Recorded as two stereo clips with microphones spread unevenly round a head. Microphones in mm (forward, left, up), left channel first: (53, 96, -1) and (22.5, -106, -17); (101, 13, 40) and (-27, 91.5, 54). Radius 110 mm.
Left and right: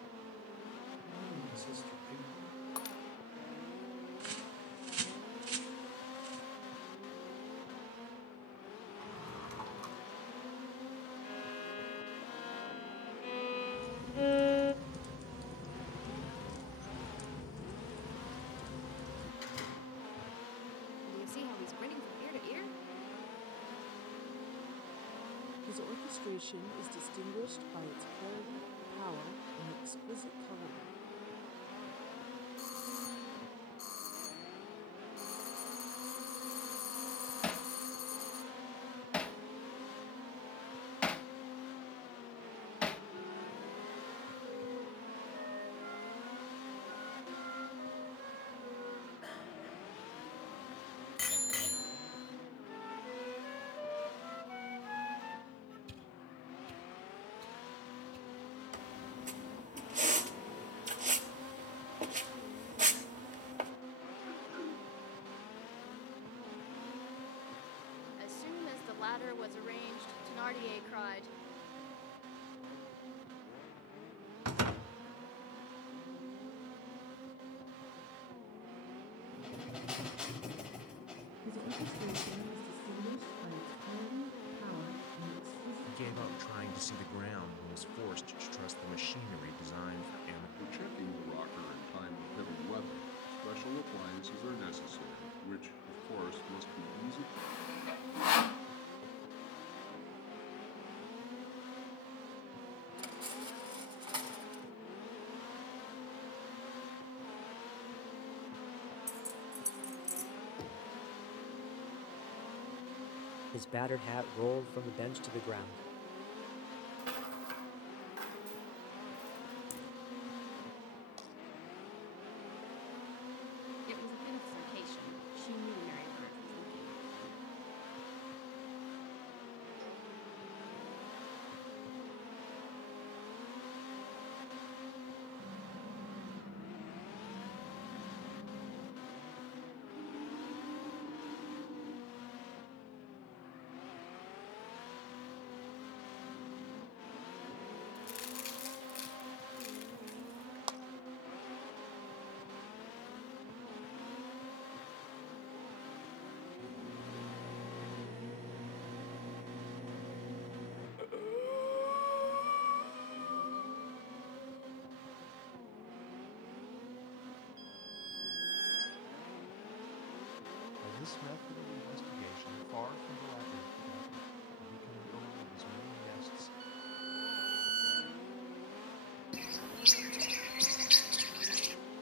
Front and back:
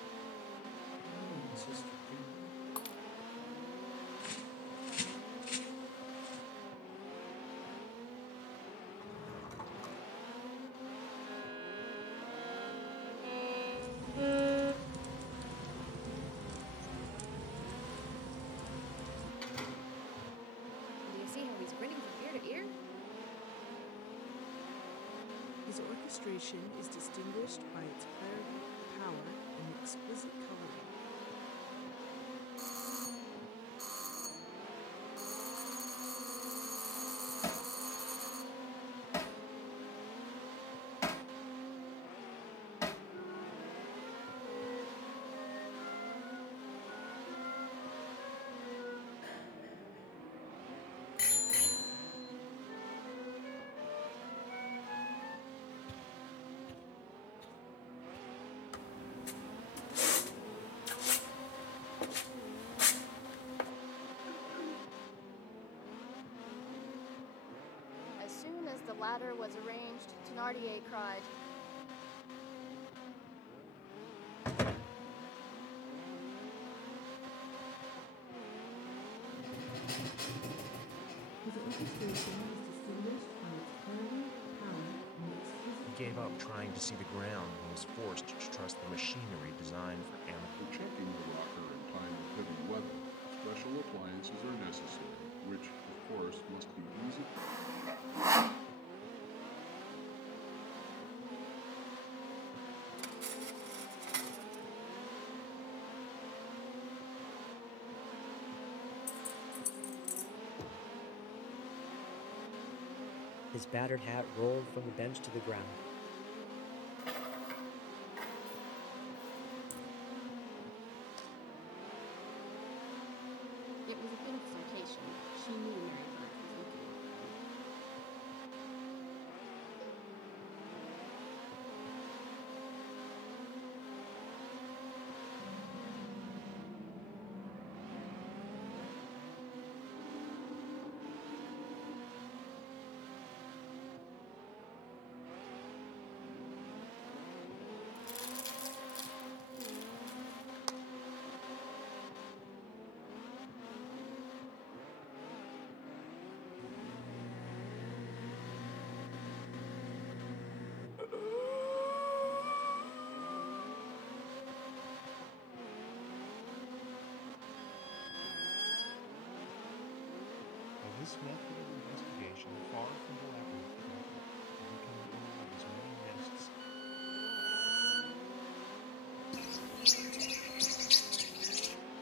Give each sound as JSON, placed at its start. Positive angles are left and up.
{"t": 1.1, "sound": "a man speaking", "azimuth_deg": -50, "distance_m": 5.0}
{"t": 2.8, "sound": "breaking glass", "azimuth_deg": 20, "distance_m": 1.4}
{"t": 4.2, "sound": "a bird", "azimuth_deg": -80, "distance_m": 2.0}
{"t": 9.0, "sound": "a drawer", "azimuth_deg": -110, "distance_m": 5.0}
{"t": 11.2, "sound": "a violin", "azimuth_deg": 115, "distance_m": 1.3}
{"t": 13.7, "sound": "a crack", "azimuth_deg": 155, "distance_m": 0.6}
{"t": 19.4, "sound": "a door slam", "azimuth_deg": 50, "distance_m": 4.5}
{"t": 21.1, "sound": "a woman speaking", "azimuth_deg": 115, "distance_m": 0.8}
{"t": 25.7, "sound": "a woman speaking", "azimuth_deg": -30, "distance_m": 0.5}
{"t": 32.6, "sound": "a doorbell", "azimuth_deg": 55, "distance_m": 4.0}
{"t": 37.4, "sound": "hammering", "azimuth_deg": 20, "distance_m": 0.9}
{"t": 43.1, "sound": "a flute", "azimuth_deg": -55, "distance_m": 4.0}
{"t": 49.2, "sound": "a bicycle bell", "azimuth_deg": -5, "distance_m": 6.5}
{"t": 52.7, "sound": "a flute", "azimuth_deg": -15, "distance_m": 3.5}
{"t": 55.9, "sound": "a whoosh", "azimuth_deg": -115, "distance_m": 5.0}
{"t": 58.7, "sound": "a squeak", "azimuth_deg": -45, "distance_m": 1.8}
{"t": 64.3, "sound": "throat clearing", "azimuth_deg": -20, "distance_m": 6.5}
{"t": 68.2, "sound": "a woman speaking", "azimuth_deg": 40, "distance_m": 0.7}
{"t": 74.5, "sound": "a door slam", "azimuth_deg": -115, "distance_m": 1.5}
{"t": 79.3, "sound": "breathing", "azimuth_deg": -10, "distance_m": 9.5}
{"t": 81.5, "sound": "a woman speaking", "azimuth_deg": -65, "distance_m": 3.0}
{"t": 85.9, "sound": "a man speaking", "azimuth_deg": 55, "distance_m": 1.0}
{"t": 90.6, "sound": "a man speaking", "azimuth_deg": 125, "distance_m": 2.5}
{"t": 97.4, "sound": "sawing", "azimuth_deg": 75, "distance_m": 1.3}
{"t": 103.0, "sound": "cutlery clinking", "azimuth_deg": -170, "distance_m": 3.0}
{"t": 109.1, "sound": "keys jangling", "azimuth_deg": -25, "distance_m": 1.4}
{"t": 110.6, "sound": "knocking", "azimuth_deg": 20, "distance_m": 1.2}
{"t": 113.5, "sound": "a man speaking", "azimuth_deg": 15, "distance_m": 0.7}
{"t": 117.0, "sound": "a rattle", "azimuth_deg": -125, "distance_m": 4.5}
{"t": 119.7, "sound": "dripping", "azimuth_deg": 45, "distance_m": 1.4}
{"t": 121.2, "sound": "a clap", "azimuth_deg": -40, "distance_m": 7.5}
{"t": 123.9, "sound": "a woman speaking", "azimuth_deg": 85, "distance_m": 2.5}
{"t": 129.8, "sound": "a cowbell", "azimuth_deg": -105, "distance_m": 7.0}
{"t": 135.4, "sound": "typing on a keyboard", "azimuth_deg": -115, "distance_m": 3.0}
{"t": 147.9, "sound": "a crack", "azimuth_deg": 35, "distance_m": 9.0}
{"t": 150.7, "sound": "a clap", "azimuth_deg": -170, "distance_m": 0.6}
{"t": 156.6, "sound": "a microwave", "azimuth_deg": -40, "distance_m": 2.5}
{"t": 161.0, "sound": "breathing", "azimuth_deg": 45, "distance_m": 1.5}
{"t": 167.6, "sound": "a violin", "azimuth_deg": -105, "distance_m": 6.5}
{"t": 170.8, "sound": "a man speaking", "azimuth_deg": 10, "distance_m": 1.5}
{"t": 176.6, "sound": "a violin", "azimuth_deg": -155, "distance_m": 1.3}
{"t": 179.3, "sound": "a bird", "azimuth_deg": -10, "distance_m": 0.8}